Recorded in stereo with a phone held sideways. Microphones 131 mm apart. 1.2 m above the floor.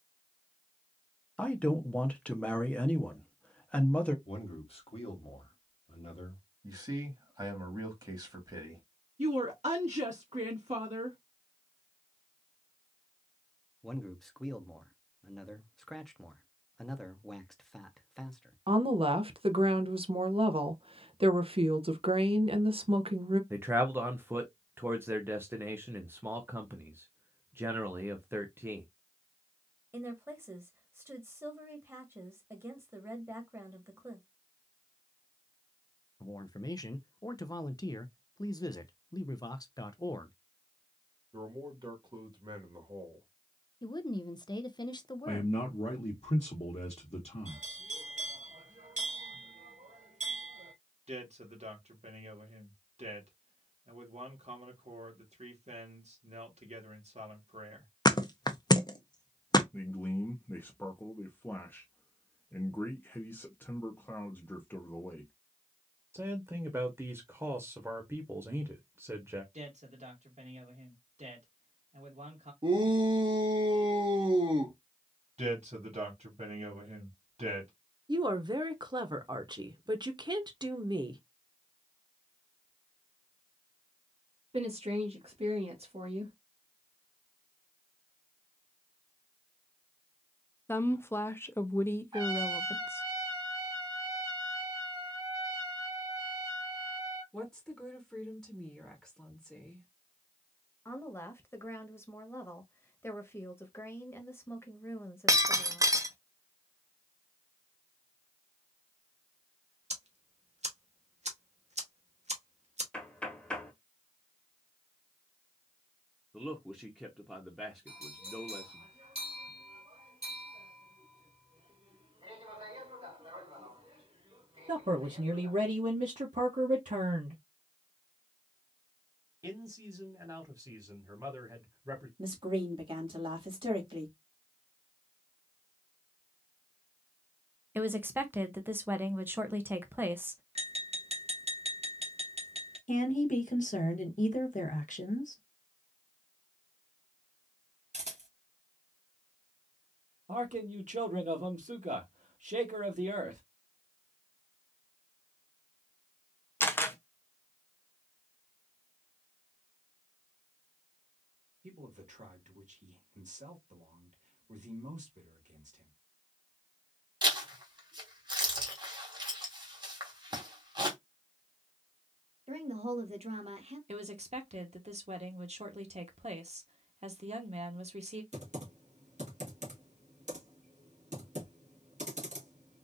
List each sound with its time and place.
1.4 s a man speaking: 10° left (ahead or behind), 0.8 m
4.2 s a man speaking: 50° left (ahead or behind), 1.4 m
6.6 s a man speaking: 35° right (ahead or behind), 1.7 m
9.2 s a woman speaking: 70° right (ahead or behind), 1.8 m
13.8 s a man speaking: 5° left (ahead or behind), 0.7 m
18.7 s a woman speaking: 50° right (ahead or behind), 0.6 m
23.5 s a man speaking: 20° right (ahead or behind), 0.5 m
29.9 s a woman speaking: 20° right (ahead or behind), 1.4 m
36.2 s a man speaking: 30° left (ahead or behind), 0.5 m
41.3 s a man speaking: 35° right (ahead or behind), 1.5 m
43.8 s a woman speaking: 35° left (ahead or behind), 0.6 m
45.3 s a man speaking: 55° left (ahead or behind), 1.0 m
47.5 s a bell: 80° right, 2 m
51.1 s a man speaking: 60° right (ahead or behind), 1.5 m
58.0 s a thud: 35° left (ahead or behind), 0.5 m
59.7 s a man speaking: 15° left (ahead or behind), 0.6 m
66.1 s a man speaking: 20° right (ahead or behind), 0.9 m
69.5 s a man speaking: 70° right (ahead or behind), 1.8 m
72.6 s a shout: 40° right (ahead or behind), 0.6 m
75.4 s a man speaking: 70° right (ahead or behind), 1.6 m
78.1 s a woman speaking: 35° right (ahead or behind), 0.8 m
84.5 s a woman speaking: 55° right (ahead or behind), 1.6 m
90.7 s a woman speaking: 20° left (ahead or behind), 0.5 m
92.1 s a trumpet: 35° right (ahead or behind), 2.0 m
97.3 s a woman speaking: 5° left (ahead or behind), 1.0 m
100.8 s a woman speaking: 20° left (ahead or behind), 1.0 m
105.3 s breaking glass: 25° right (ahead or behind), 0.6 m
109.9 s ticking: 65° right (ahead or behind), 1.1 m
112.9 s knocking: 5° left (ahead or behind), 1.1 m
116.3 s a man speaking: centre (ahead or behind), 0.7 m
117.9 s a bell: 55° right (ahead or behind), 2.5 m
124.7 s a man speaking: 75° right (ahead or behind), 0.7 m
129.4 s a man speaking: 25° right (ahead or behind), 1.7 m
132.2 s a woman speaking: 40° right (ahead or behind), 2.0 m
137.8 s a woman speaking: 15° right (ahead or behind), 0.6 m
140.6 s tapping: 55° right (ahead or behind), 1.1 m
142.9 s a woman speaking: 85° left, 1.0 m
147.9 s a camera shutter: 70° right (ahead or behind), 1.7 m
150.3 s a man speaking: 85° right, 1.3 m
156.6 s a camera shutter: 15° left (ahead or behind), 0.7 m
161.6 s a man speaking: 80° right, 1.8 m
167.2 s a zipper: 35° right (ahead or behind), 1.2 m
172.5 s a woman speaking: 55° right (ahead or behind), 1.0 m
173.9 s a woman speaking: 60° right (ahead or behind), 1.0 m
178.3 s typing on a keyboard: 70° right (ahead or behind), 1.7 m